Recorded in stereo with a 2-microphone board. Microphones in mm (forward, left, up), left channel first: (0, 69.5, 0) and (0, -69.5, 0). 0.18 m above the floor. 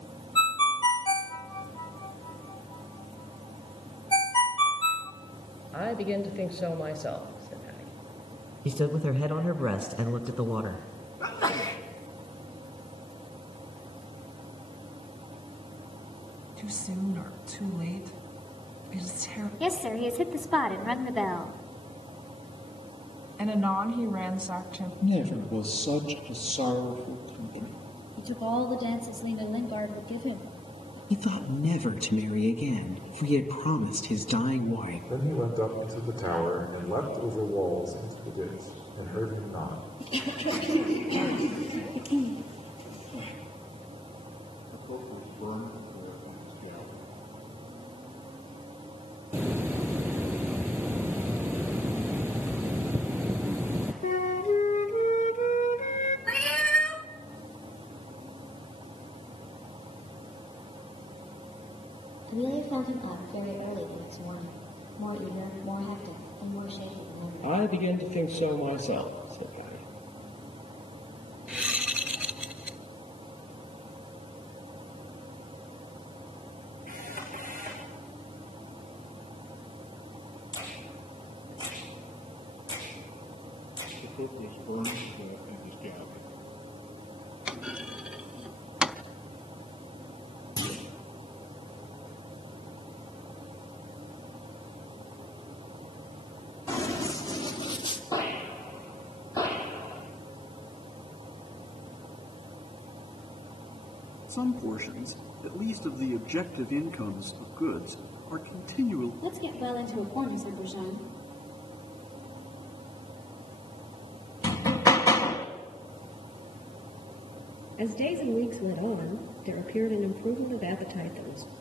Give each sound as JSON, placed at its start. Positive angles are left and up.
{"t": 0.3, "sound": "a ringtone", "side_deg": 30, "distance_m": 0.7}
{"t": 5.7, "sound": "a woman speaking", "side_deg": 5, "distance_m": 3.0}
{"t": 8.7, "sound": "a man speaking", "side_deg": -5, "distance_m": 1.5}
{"t": 11.2, "sound": "a sneeze", "side_deg": 25, "distance_m": 2.0}
{"t": 16.6, "sound": "a woman speaking", "side_deg": -10, "distance_m": 1.7}
{"t": 19.6, "sound": "a woman speaking", "side_deg": 0, "distance_m": 1.2}
{"t": 23.4, "sound": "a woman speaking", "side_deg": -10, "distance_m": 1.7}
{"t": 25.0, "sound": "a woman speaking", "side_deg": 45, "distance_m": 4.0}
{"t": 28.2, "sound": "a woman speaking", "side_deg": 30, "distance_m": 3.0}
{"t": 31.1, "sound": "a woman speaking", "side_deg": 50, "distance_m": 2.0}
{"t": 35.1, "sound": "a man speaking", "side_deg": 25, "distance_m": 9.0}
{"t": 40.0, "sound": "throat clearing", "side_deg": 40, "distance_m": 4.5}
{"t": 44.7, "sound": "a man speaking", "side_deg": 55, "distance_m": 9.0}
{"t": 49.3, "sound": "a hiss", "side_deg": -15, "distance_m": 2.5}
{"t": 54.0, "sound": "a flute", "side_deg": 65, "distance_m": 1.2}
{"t": 56.3, "sound": "a cat meowing", "side_deg": 5, "distance_m": 1.0}
{"t": 62.3, "sound": "a woman speaking", "side_deg": 45, "distance_m": 8.0}
{"t": 67.4, "sound": "a woman speaking", "side_deg": 55, "distance_m": 3.5}
{"t": 71.5, "sound": "a whoosh", "side_deg": -10, "distance_m": 1.1}
{"t": 76.9, "sound": "a camera shutter", "side_deg": 85, "distance_m": 9.0}
{"t": 80.5, "sound": "a finger snap", "side_deg": 30, "distance_m": 8.5}
{"t": 84.0, "sound": "a man speaking", "side_deg": 70, "distance_m": 4.0}
{"t": 87.5, "sound": "a clunk", "side_deg": -5, "distance_m": 0.6}
{"t": 90.6, "sound": "a clunk", "side_deg": 25, "distance_m": 5.0}
{"t": 96.7, "sound": "running footsteps", "side_deg": 20, "distance_m": 3.0}
{"t": 98.1, "sound": "a gunshot", "side_deg": 25, "distance_m": 3.5}
{"t": 104.3, "sound": "a man speaking", "side_deg": 20, "distance_m": 1.3}
{"t": 109.2, "sound": "a woman speaking", "side_deg": 25, "distance_m": 5.5}
{"t": 114.4, "sound": "hammering", "side_deg": 25, "distance_m": 1.1}
{"t": 117.8, "sound": "a woman speaking", "side_deg": 70, "distance_m": 3.0}